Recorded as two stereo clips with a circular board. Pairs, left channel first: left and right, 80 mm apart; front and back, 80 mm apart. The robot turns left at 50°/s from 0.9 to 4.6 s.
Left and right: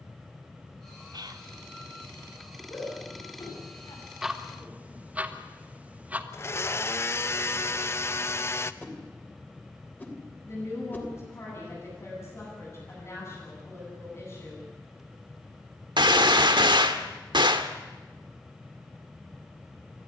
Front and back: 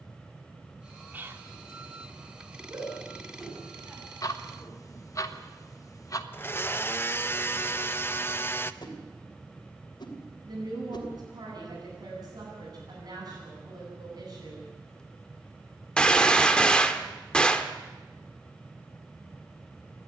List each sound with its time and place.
1.1 s whispering: 110° right, 2 m; by 1.5 s 130° right, 2 m
2.7 s a shout: 165° left, 9.5 m; by 4.0 s 100° left, 9.5 m
4.2 s ticking: 5° right, 1.3 m; by 6.2 s 25° right, 1.3 m
6.3 s a blender: 50° left, 0.7 m
8.8 s a whoosh: 25° left, 3 m
10.4 s a woman speaking: 145° left, 8 m
16.0 s a gunshot: 80° right, 1.2 m